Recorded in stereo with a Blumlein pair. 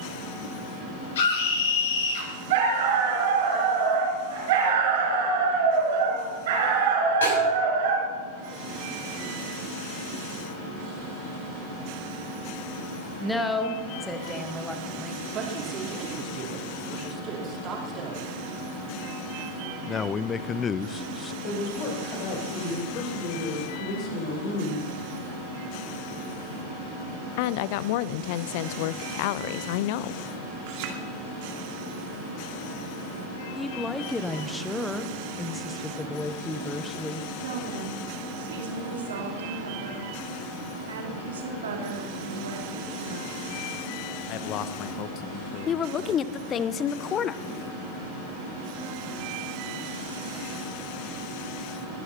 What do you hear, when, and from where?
1.1 s a scream: 60° left, 7 m
2.5 s a dog barking: 55° right, 4 m
7.2 s a snare drum: 65° left, 7.5 m
13.2 s a woman speaking: 5° left, 1.9 m
15.2 s a woman speaking: 30° right, 3.5 m
19.8 s a man speaking: 20° left, 0.6 m
21.4 s a woman speaking: 40° left, 6.5 m
27.4 s a woman speaking: 50° left, 0.5 m
30.7 s a clink: 45° right, 2 m
33.5 s a woman speaking: 10° left, 1.1 m
37.4 s a woman speaking: 65° right, 3 m
44.3 s a man speaking: 35° left, 1.1 m
45.7 s a woman speaking: 25° left, 0.8 m